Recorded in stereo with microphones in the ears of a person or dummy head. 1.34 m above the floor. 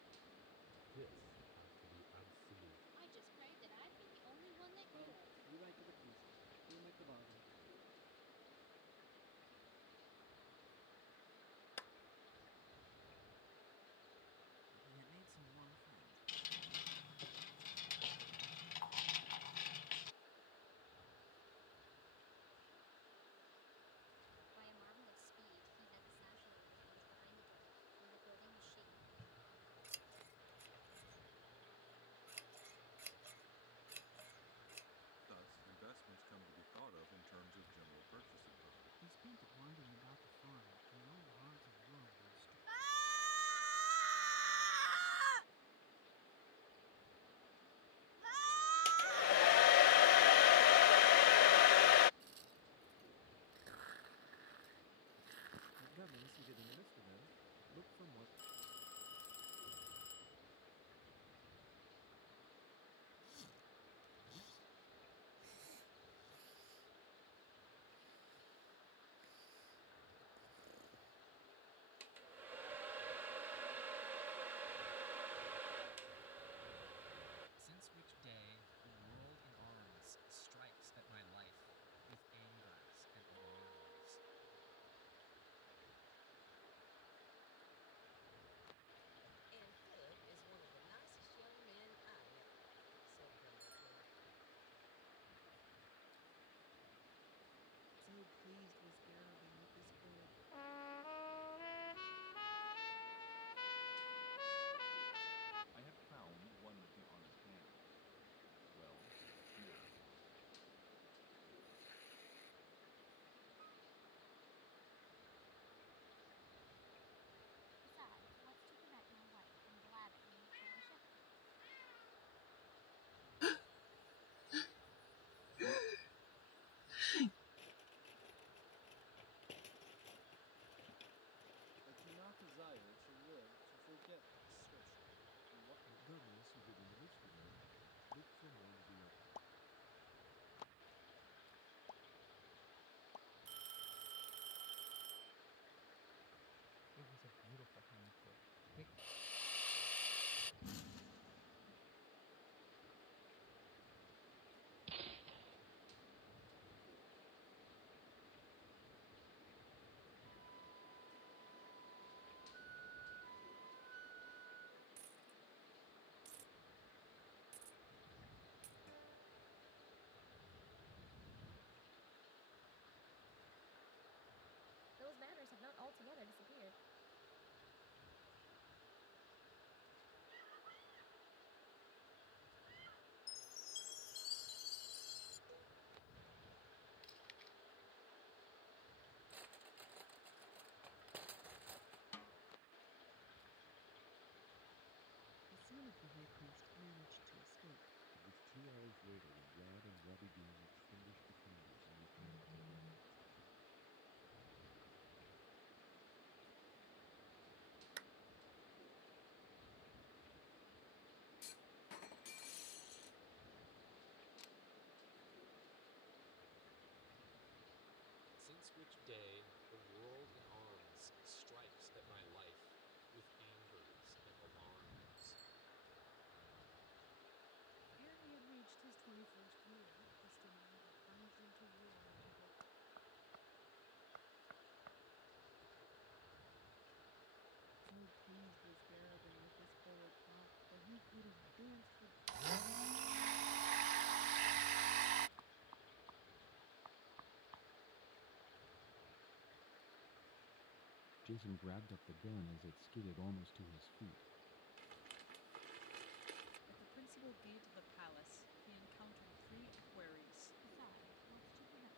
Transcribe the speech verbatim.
This has to be absolute. I just prayed that I'd be the only one that knew it. You write to the priest. We'll make the bargain. It needs some more friends. By a marvelous speed, he led the Snatchler Indians behind the door when the building was shaking. Thus, investments come to be thought of in terms of general purchasing power. He spent it wondering about the farm and all the hearts of the world were stricken. That means you get in the midst of them. Look from what... Since which day the world in arms strikes at my life with angers and alarms. And Hood is one of the nicest young men I know, said Dumbledore. So pleased was Aragorn with this boy. I have found one with the honest hand. Well, here. Besides, what's to prevent my wife from blabbing in the ship? I cannot desire to live to forget the scripture. What governments you did in the midst of them, look for one to be up. It was a beautiful handful. Pick Those banners have not altogether disappeared. The son of the High Priest managed to escape. It was two hours later when Rod and Robbie Dean extinguished the candles and returned to the room. Since which day the world in arms strikes at my life with angers and alarms. Ere he had reached his twenty-first year, this demand had plunged into war and evil. So pleased was Garabin with this bold plot that he could have danced with... Jason grabbed up the gun as it skidded almost to his feet. At the principal gate of the palace, he encountered three equerries. Besides, what's to prevent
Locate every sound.
0.9 s a man speaking: 65° right (ahead or behind)
3.0 s a woman speaking: 40° right (ahead or behind)
4.9 s a man speaking: 60° right (ahead or behind)
11.8 s a clap: 10° left (ahead or behind)
14.7 s a man speaking: 70° right (ahead or behind)
16.3 s dripping: 40° left (ahead or behind)
24.6 s a woman speaking: 80° right
29.2 s scissors: 15° right (ahead or behind)
35.3 s a man speaking: 85° right
39.0 s a man speaking: 35° right (ahead or behind)
42.7 s a shout: 70° right (ahead or behind)
48.9 s a hair dryer: 45° left (ahead or behind)
52.2 s a crack: 60° right (ahead or behind)
55.8 s a man speaking: 50° right (ahead or behind)
58.4 s a phone ringing: 10° left (ahead or behind)
63.2 s a zipper: 30° left (ahead or behind)
65.4 s breathing: 80° right
72.0 s a hair dryer: 20° right (ahead or behind)
77.6 s a man speaking: 70° right (ahead or behind)
83.3 s a guitar: 35° right (ahead or behind)
89.5 s a woman speaking: 65° left (ahead or behind)
93.6 s a bell: 10° right (ahead or behind)
98.0 s a woman speaking: 65° right (ahead or behind)
100.5 s a trumpet: 25° left (ahead or behind)
105.7 s a man speaking: 10° left (ahead or behind)
109.0 s tearing paper: 10° left (ahead or behind)
113.6 s a piano: 40° right (ahead or behind)
117.8 s a woman speaking: 25° right (ahead or behind)
120.5 s a cat meowing: 20° left (ahead or behind)
123.4 s a gasp: 55° left (ahead or behind)
127.6 s a drawer: 30° left (ahead or behind)
131.8 s a man speaking: 40° right (ahead or behind)
135.9 s a man speaking: 60° left (ahead or behind)
138.1 s a pop: 40° left (ahead or behind)
143.4 s a phone ringing: 45° right (ahead or behind)
147.0 s a woman speaking: centre (ahead or behind)
149.0 s a hiss: 5° left (ahead or behind)
150.6 s an explosion: 80° left
154.9 s a gunshot: 40° right (ahead or behind)
160.2 s a flute: 55° right (ahead or behind)
165.0 s a dropped coin: 45° right (ahead or behind)
168.9 s a guitar: 80° right
175.0 s a woman speaking: 20° right (ahead or behind)
180.3 s a scream: 50° right (ahead or behind)
183.3 s a chime: 85° left
185.5 s a cowbell: 75° right (ahead or behind)
187.0 s chewing: 5° left (ahead or behind)
189.3 s a drawer: 20° right (ahead or behind)
192.1 s a snare drum: 10° left (ahead or behind)
195.5 s a woman speaking: 20° right (ahead or behind)
198.2 s a man speaking: 55° right (ahead or behind)
202.2 s a phone buzzing: 45° left (ahead or behind)
208.0 s a clap: 85° right
211.4 s a clunk: 40° left (ahead or behind)
214.4 s tapping: 55° left (ahead or behind)
218.4 s a man speaking: 40° right (ahead or behind)
225.2 s a bicycle bell: 75° right (ahead or behind)
228.0 s a woman speaking: 50° left (ahead or behind)
232.6 s knocking: 65° right (ahead or behind)
237.8 s a woman speaking: 80° right
242.3 s a blender: 50° right (ahead or behind)
245.4 s knocking: 25° right (ahead or behind)
251.2 s a man speaking: 25° left (ahead or behind)
254.8 s a rattle: 50° right (ahead or behind)
256.7 s a woman speaking: 65° left (ahead or behind)
260.6 s a woman speaking: 70° right (ahead or behind)